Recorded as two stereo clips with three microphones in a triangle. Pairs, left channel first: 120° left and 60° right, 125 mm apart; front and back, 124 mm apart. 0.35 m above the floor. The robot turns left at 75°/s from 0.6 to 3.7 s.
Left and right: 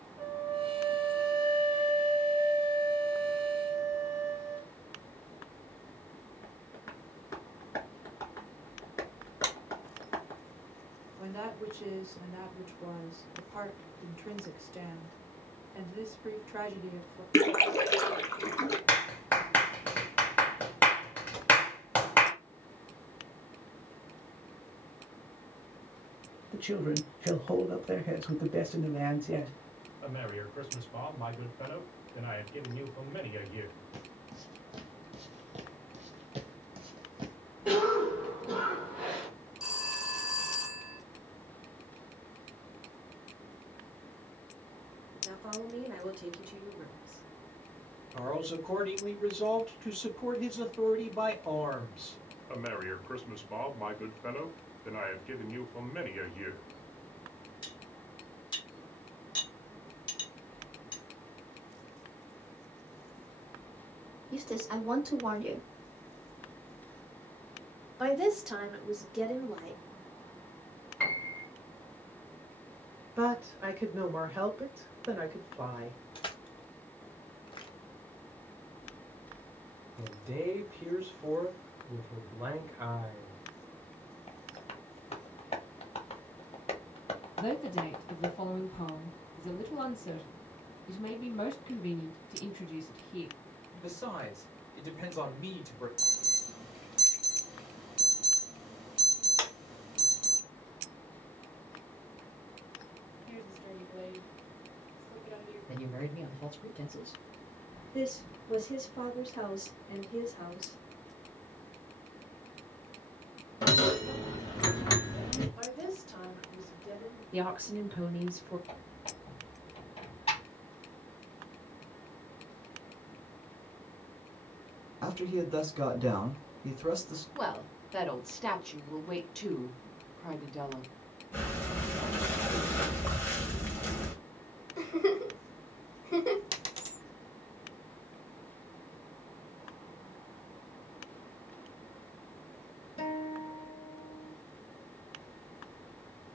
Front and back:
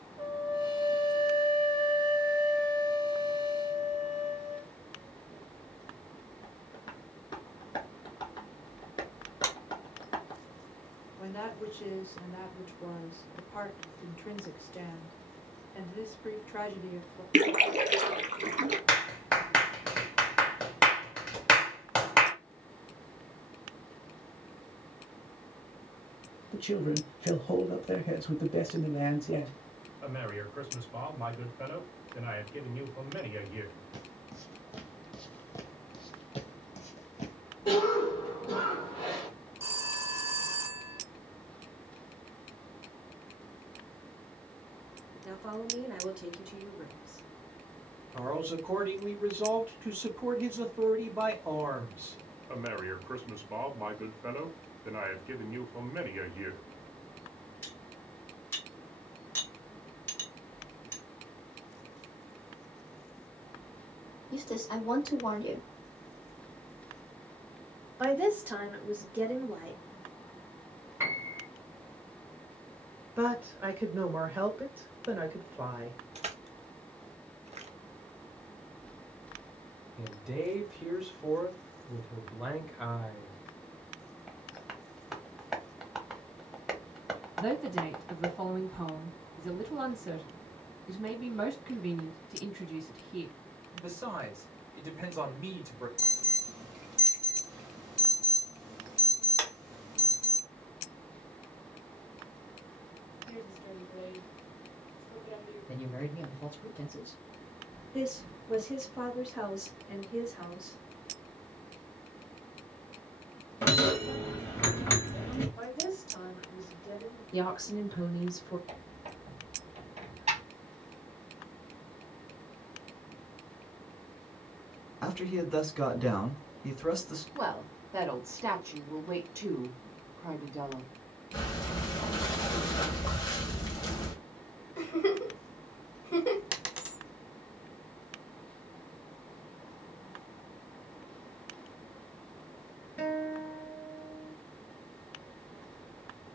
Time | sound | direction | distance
0.2 | a flute | 130° right | 1.2 m
6.4 | tapping | 50° left | 1.0 m
9.4 | a clap | 40° right | 0.7 m
11.2 | a woman speaking | 45° right | 0.8 m
17.3 | a splash | 175° right | 0.5 m
18.9 | a clap | 70° left | 1.2 m
21.3 | a gunshot | 20° left | 2 m
26.5 | a man speaking | 10° left | 1.7 m
30.0 | a man speaking | 125° left | 1.6 m
33.9 | footsteps | 125° right | 1.1 m
37.6 | a cough | 15° left | 1.2 m
39.6 | a phone ringing | 140° right | 0.7 m
45.2 | a woman speaking | 115° right | 0.8 m
48.1 | a man speaking | 170° right | 1.0 m
52.5 | a man speaking | 170° right | 0.9 m
57.6 | cutlery clinking | 70° left | 1.7 m
64.3 | a woman speaking | 15° left | 1.7 m
68.0 | a woman speaking | 140° right | 1.1 m
71.0 | a piano | 170° right | 1.1 m
73.2 | a woman speaking | 120° right | 1.0 m
76.2 | crushing | 160° left | 0.5 m
80.0 | a man speaking | 100° right | 1.2 m
84.3 | tapping | 90° left | 0.7 m
87.4 | a woman speaking | 90° left | 1.8 m
93.7 | a man speaking | 150° left | 1.4 m
96.0 | an alarm | 140° right | 1.9 m
99.4 | a clap | 50° right | 0.8 m
103.3 | a woman speaking | 35° left | 1.9 m
105.7 | a man speaking | 55° left | 1.0 m
107.9 | a woman speaking | 100° left | 1.4 m
113.6 | a bell | 65° left | 1.1 m
115.6 | a woman speaking | 40° left | 1.1 m
117.3 | a woman speaking | 5° left | 0.9 m
118.7 | a squeak | 155° left | 0.7 m
125.0 | a man speaking | 95° right | 1.1 m
127.3 | a woman speaking | 160° right | 0.9 m
131.3 | breathing | 50° left | 1.1 m
134.8 | a giggle | 65° left | 1.2 m
136.5 | a dropped coin | 100° right | 0.6 m
143.0 | a guitar | 75° left | 1.2 m